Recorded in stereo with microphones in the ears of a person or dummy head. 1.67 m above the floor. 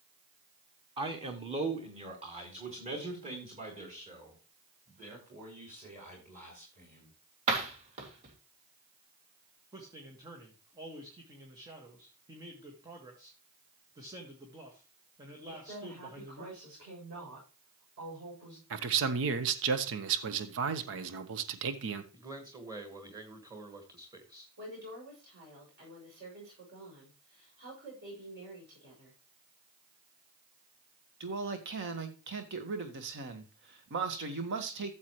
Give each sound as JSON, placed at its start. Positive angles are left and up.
{"t": 1.0, "sound": "a man speaking", "side_deg": -25, "distance_m": 1.3}
{"t": 7.5, "sound": "a door slam", "side_deg": -35, "distance_m": 2.5}
{"t": 9.7, "sound": "a man speaking", "side_deg": -15, "distance_m": 1.8}
{"t": 15.5, "sound": "a woman speaking", "side_deg": -55, "distance_m": 7.5}
{"t": 18.7, "sound": "a man speaking", "side_deg": -70, "distance_m": 1.2}
{"t": 22.1, "sound": "a man speaking", "side_deg": -25, "distance_m": 1.8}
{"t": 24.6, "sound": "a woman speaking", "side_deg": -65, "distance_m": 7.0}
{"t": 31.2, "sound": "a man speaking", "side_deg": -65, "distance_m": 1.6}